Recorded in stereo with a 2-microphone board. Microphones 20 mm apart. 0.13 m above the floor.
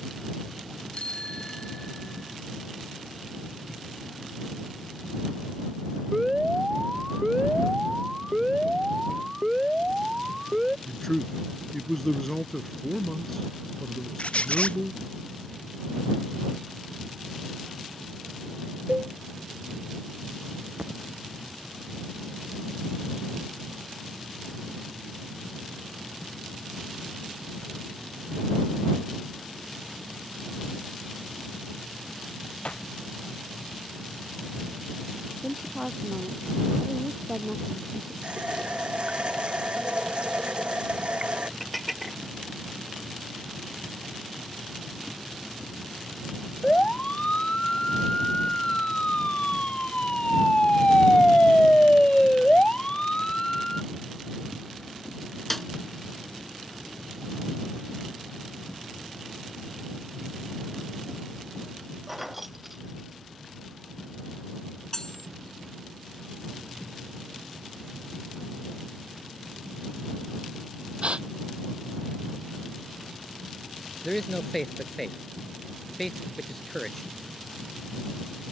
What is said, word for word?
In truth, it was the result of four months of the most noble Then she paused a moment. The youth said nothing, and she There is no faith but faith, faith which is courage.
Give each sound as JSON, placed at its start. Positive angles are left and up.
{"t": 0.9, "sound": "a bicycle bell", "side_deg": 50}
{"t": 6.1, "sound": "an alarm", "side_deg": -15}
{"t": 10.9, "sound": "a man speaking", "side_deg": 20}
{"t": 14.2, "sound": "a squeak", "side_deg": 75}
{"t": 18.9, "sound": "a cowbell", "side_deg": -75}
{"t": 20.8, "sound": "a thud", "side_deg": -80}
{"t": 32.6, "sound": "a clap", "side_deg": 75}
{"t": 35.4, "sound": "a woman speaking", "side_deg": -5}
{"t": 38.2, "sound": "a running tap", "side_deg": -60}
{"t": 41.6, "sound": "dishes clattering", "side_deg": 0}
{"t": 46.6, "sound": "a siren", "side_deg": 65}
{"t": 55.5, "sound": "a snare drum", "side_deg": 10}
{"t": 62.1, "sound": "keys jangling", "side_deg": -10}
{"t": 64.9, "sound": "cutlery clinking", "side_deg": 30}
{"t": 71.0, "sound": "a gasp", "side_deg": -70}
{"t": 74.0, "sound": "a man speaking", "side_deg": 10}